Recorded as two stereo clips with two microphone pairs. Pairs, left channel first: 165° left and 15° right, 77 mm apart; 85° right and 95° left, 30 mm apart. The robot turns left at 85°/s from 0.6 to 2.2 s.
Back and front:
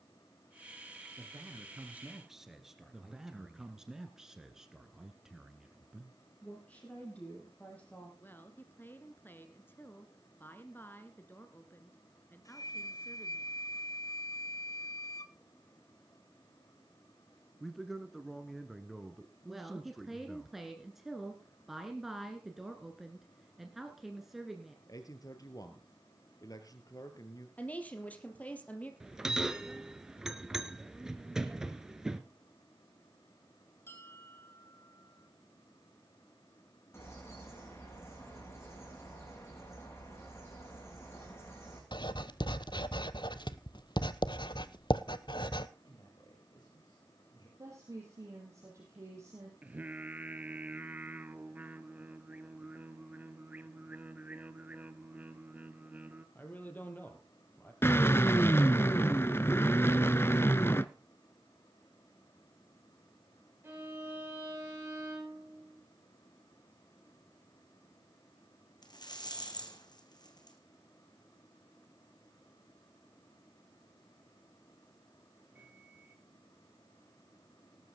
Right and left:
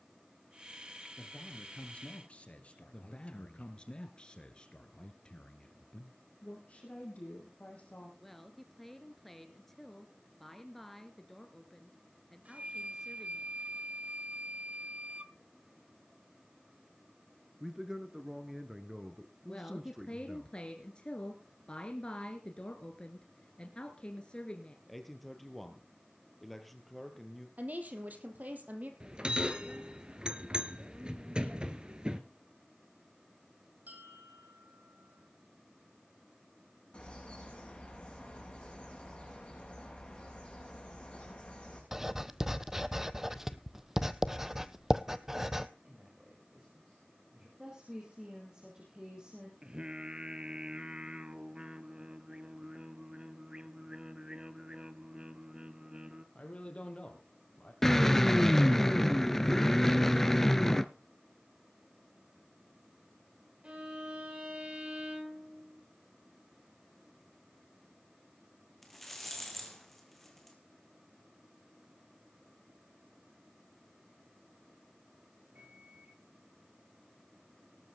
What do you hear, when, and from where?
1.2 s a man speaking: 10° right, 2 m; by 3.9 s 95° right, 2 m
2.9 s a man speaking: 90° right, 1.2 m
6.4 s a woman speaking: 125° right, 4.5 m
8.2 s a woman speaking: 165° right, 1.5 m
12.4 s a flute: 130° left, 0.6 m
17.6 s a man speaking: 70° left, 1.1 m
19.5 s a woman speaking: 95° right, 1.3 m
24.9 s a man speaking: 170° right, 1.9 m
27.6 s a woman speaking: 95° left, 2.5 m
29.0 s a bell: 65° left, 1.2 m
33.9 s a bell: 110° left, 2.5 m
36.9 s a bird: 140° right, 6 m
41.9 s writing: 170° left, 0.6 m
45.8 s a man speaking: 155° left, 7.5 m
47.6 s a woman speaking: 35° left, 4 m
49.6 s singing: 50° left, 0.8 m
56.4 s a man speaking: 130° right, 3 m
57.8 s a drill: 160° right, 0.6 m
63.6 s a violin: 45° left, 5.5 m
68.8 s a rattle: 170° right, 1.6 m
75.5 s a microwave: 60° left, 9.5 m